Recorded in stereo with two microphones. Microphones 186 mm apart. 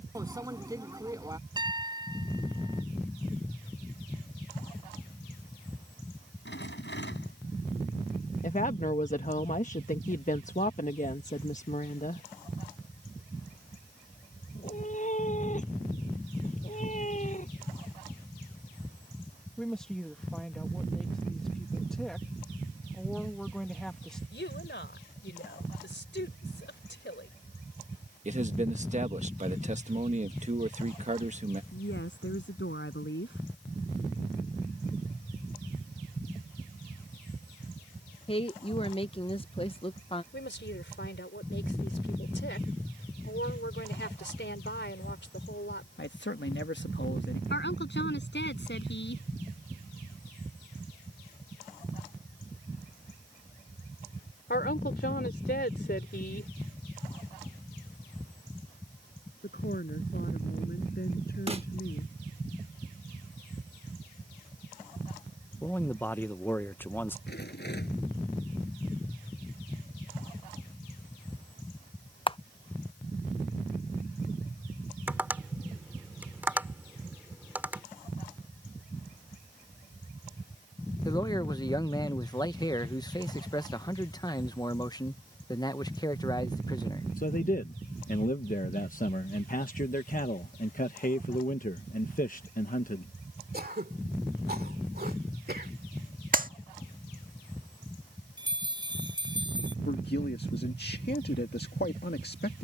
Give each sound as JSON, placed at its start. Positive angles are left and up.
{"t": 0.1, "sound": "a microwave", "side_deg": -20}
{"t": 1.6, "sound": "a piano", "side_deg": -25}
{"t": 6.5, "sound": "a rattle", "side_deg": 90}
{"t": 8.4, "sound": "a woman speaking", "side_deg": 45}
{"t": 14.5, "sound": "a cat meowing", "side_deg": 40}
{"t": 19.6, "sound": "a woman speaking", "side_deg": 5}
{"t": 24.3, "sound": "a woman speaking", "side_deg": 80}
{"t": 28.2, "sound": "a man speaking", "side_deg": -40}
{"t": 31.7, "sound": "a woman speaking", "side_deg": 90}
{"t": 38.3, "sound": "a woman speaking", "side_deg": 30}
{"t": 40.3, "sound": "a woman speaking", "side_deg": 80}
{"t": 46.0, "sound": "a man speaking", "side_deg": 80}
{"t": 47.5, "sound": "a woman speaking", "side_deg": 75}
{"t": 54.5, "sound": "a woman speaking", "side_deg": 65}
{"t": 59.4, "sound": "a woman speaking", "side_deg": 60}
{"t": 61.5, "sound": "a snare drum", "side_deg": -35}
{"t": 65.6, "sound": "a man speaking", "side_deg": 10}
{"t": 67.3, "sound": "a rattle", "side_deg": 65}
{"t": 72.3, "sound": "a camera shutter", "side_deg": 30}
{"t": 75.1, "sound": "tapping", "side_deg": -10}
{"t": 81.0, "sound": "a man speaking", "side_deg": 20}
{"t": 87.2, "sound": "a man speaking", "side_deg": 50}
{"t": 93.5, "sound": "throat clearing", "side_deg": -55}
{"t": 96.3, "sound": "a clap", "side_deg": -50}
{"t": 98.4, "sound": "a bell", "side_deg": -25}
{"t": 99.8, "sound": "a man speaking", "side_deg": 65}